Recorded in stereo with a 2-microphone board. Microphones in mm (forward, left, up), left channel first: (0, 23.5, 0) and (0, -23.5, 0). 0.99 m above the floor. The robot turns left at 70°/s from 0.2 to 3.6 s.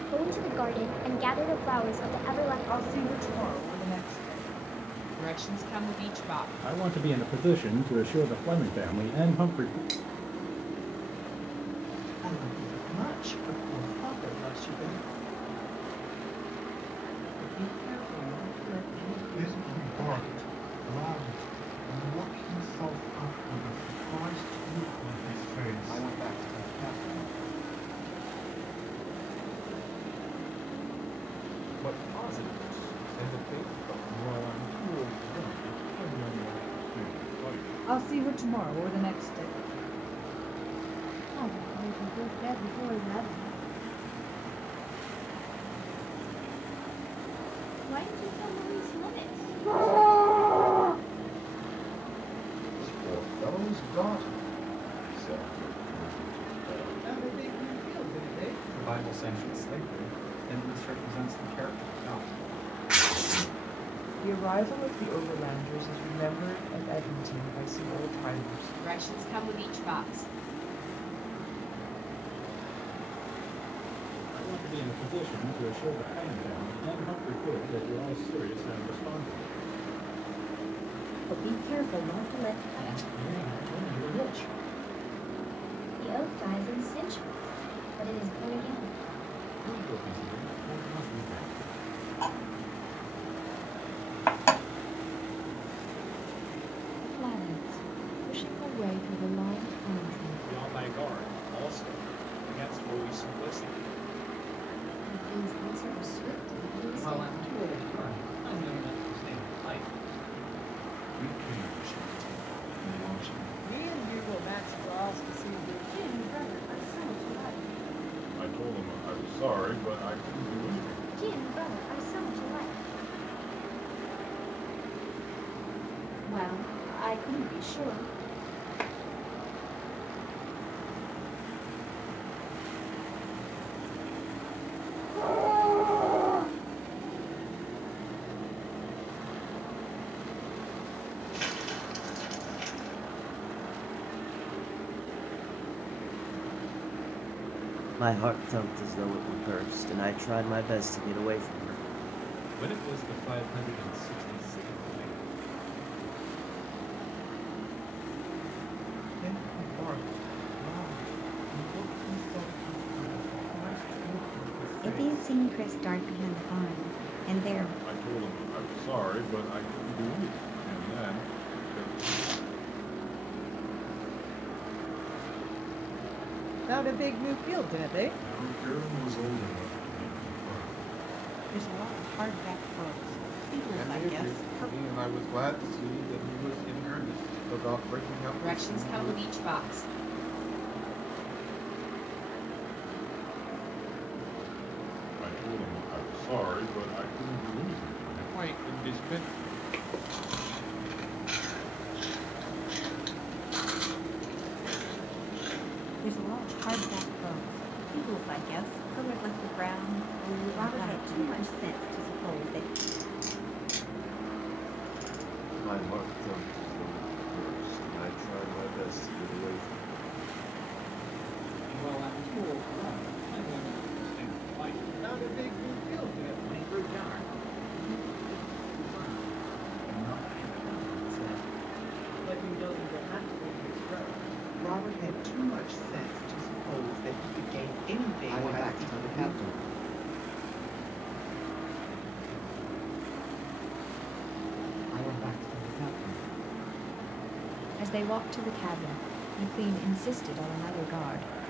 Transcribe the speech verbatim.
Go into the garden and gather the flowers of the everlasting. I'll see her tomorrow or the next day. Directions come with each box. I want to be in a position to assure the Fleming family and Humphrey. I love you very much, but poor father loves you better. But be careful not to hurt anything. Isn't he bright, round, and lock himself up with a surprised look on his face? I went back to tell Catherine. But positiveness and the faith of while I'm too old to run, I'm the only one interested in fighting. I'll see her tomorrow or the next day. Oh, maybe he goes to bed before eleven. Why didn't you tell Maurice Lennox? This poor fellow's daughter. How did they make you feel, didn't they? The Bible sanctions slavery, and this represents the character of God. The arrival of the Overlanders is remembered at Edmonton by some old-timers. Directions come with each box. I want to be in a position to assure the Fleming family and Humphrey Hood that you're all serious and responsible. But be careful not to let... Dad, your dad told me you were rich. The oak dies in centuries, but it is born again. Here you go, Peter. Hold enough of that. Flatheads, pushing their way through the line of pine trees. Be on thy guard, also, against holy simplicity. Have things been sort of swift and unmistakable? Well, I'm too old to run. I'm young enough to stay on the pike. Good cane fishing, Auntie. In the autumn. Me and you will match draws to see who... She and her brother are so much alike. I told them I was sorry, but I couldn't do anything. She and her brother are so much alike. Well, I couldn't be sure. My heart felt as though it would burst, and I tried my best to get away from her. When it was the five hundred sixty-sixth night... Then he barked, loud, and woke himself up with a surprised look on his face. If he had seen Chris dart behind the barn, and there... I told him I was sorry, but I couldn't do anything for him then, because... Found a big new field, didn't they? Now Karen was old enough to make a new farm. There's a lot of hard-backed crows. Beetles, I guess. With me, and I was glad to see that he was in earnest about breaking up. Directions come with each box. I told him I was sorry, but I couldn't do anything for him. Quite indispensable. There's a lot of hard-backed crows. Beetles, I guess, colored like the brown, blue, and Robert white. Had too much sense to suppose that... My heart felt as though it would burst, and I tried my best to get away from her. And while I'm too old to run, I'm young enough to stay on the pike. Found a big new field, didn't it? When it grew dark, a little wind blew by and knocked Aunt Helen on its head. But you know you will have to leave this road. Robert had too much sense to suppose that he could gain anything I went by back to tell the captain. I went back to tell the captain. As they walked to the cabin, McLean insisted on another guard.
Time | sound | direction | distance
0.1 | a woman speaking | 125° right | 0.6 m
2.7 | a woman speaking | 125° left | 1.4 m
5.2 | a woman speaking | 5° right (ahead or behind) | 0.6 m
6.6 | a man speaking | 35° right (ahead or behind) | 0.5 m
9.9 | cutlery clinking | 5° right (ahead or behind) | 0.9 m
12.2 | a woman speaking | 10° left (ahead or behind) | 1.8 m
17.4 | a woman speaking | 30° right (ahead or behind) | 1.2 m
19.4 | a man speaking | 30° right (ahead or behind) | 2.5 m
25.9 | a man speaking | 10° left (ahead or behind) | 1.1 m
31.8 | a man speaking | 65° left (ahead or behind) | 1.0 m
34.1 | a man speaking | 35° left (ahead or behind) | 0.6 m
37.9 | a woman speaking | 10° right (ahead or behind) | 0.6 m
41.4 | a woman speaking | 5° left (ahead or behind) | 0.6 m
47.9 | a woman speaking | 50° left (ahead or behind) | 0.7 m
49.6 | a scream | 15° right (ahead or behind) | 2.5 m
52.8 | a man speaking | 10° left (ahead or behind) | 2.0 m
57.0 | a woman speaking | 20° right (ahead or behind) | 1.1 m
58.7 | a man speaking | 20° right (ahead or behind) | 1.8 m
62.9 | tearing paper | 20° right (ahead or behind) | 0.7 m
64.2 | a woman speaking | 75° left (ahead or behind) | 1.0 m
68.8 | a woman speaking | 30° right (ahead or behind) | 1.4 m
74.3 | a man speaking | 10° left (ahead or behind) | 1.2 m
81.3 | a woman speaking | 55° left (ahead or behind) | 1.3 m
82.8 | a man speaking | 5° left (ahead or behind) | 1.9 m
86.0 | a woman speaking | 15° right (ahead or behind) | 2.5 m
89.6 | a man speaking | 35° right (ahead or behind) | 1.0 m
92.2 | cutlery clinking | 65° left (ahead or behind) | 1.0 m
97.0 | a woman speaking | 20° left (ahead or behind) | 0.5 m
100.5 | a man speaking | 10° right (ahead or behind) | 1.0 m
105.1 | a woman speaking | 10° right (ahead or behind) | 2.5 m
106.9 | a man speaking | 25° right (ahead or behind) | 2 m
111.2 | a man speaking | 15° right (ahead or behind) | 1.8 m
113.6 | a woman speaking | 60° left (ahead or behind) | 0.6 m
115.9 | a woman speaking | 35° right (ahead or behind) | 1.9 m
118.4 | a man speaking | 30° right (ahead or behind) | 1.8 m
121.2 | a woman speaking | 15° left (ahead or behind) | 1.4 m
126.2 | a woman speaking | centre (ahead or behind) | 1.3 m
128.8 | a clap | 25° left (ahead or behind) | 1.0 m
135.1 | a scream | 25° right (ahead or behind) | 2.5 m
141.3 | crumpling | 10° right (ahead or behind) | 2 m
148.0 | a man speaking | 60° right (ahead or behind) | 0.5 m
152.6 | a man speaking | 10° left (ahead or behind) | 1.2 m
159.2 | a man speaking | 40° right (ahead or behind) | 1.0 m
164.8 | a woman speaking | 10° left (ahead or behind) | 0.9 m
167.8 | a man speaking | 25° left (ahead or behind) | 0.6 m
172.0 | tearing paper | 25° right (ahead or behind) | 0.7 m
176.7 | a woman speaking | 50° right (ahead or behind) | 0.6 m
178.2 | a man speaking | centre (ahead or behind) | 2.0 m
181.5 | a woman speaking | 15° right (ahead or behind) | 0.8 m
183.7 | a man speaking | 15° right (ahead or behind) | 1.2 m
188.4 | a woman speaking | 15° right (ahead or behind) | 2 m
195.2 | a man speaking | 10° left (ahead or behind) | 1.6 m
198.3 | a man speaking | 25° left (ahead or behind) | 0.6 m
199.7 | chewing | 25° right (ahead or behind) | 1.0 m
206.0 | a woman speaking | 35° left (ahead or behind) | 0.7 m
210.5 | a woman speaking | 45° right (ahead or behind) | 0.7 m
212.8 | cutlery clinking | 40° right (ahead or behind) | 1.4 m
215.6 | a man speaking | 60° left (ahead or behind) | 1.0 m
221.7 | a man speaking | 5° left (ahead or behind) | 2 m
225.0 | a woman speaking | 25° right (ahead or behind) | 2.0 m
226.5 | a man speaking | 40° right (ahead or behind) | 1.5 m
232.2 | a woman speaking | 5° right (ahead or behind) | 2.5 m
234.6 | a woman speaking | 10° right (ahead or behind) | 1.7 m
238.3 | a man speaking | 5° left (ahead or behind) | 2 m
244.9 | a man speaking | 25° right (ahead or behind) | 1.4 m
247.8 | a woman speaking | 5° right (ahead or behind) | 0.6 m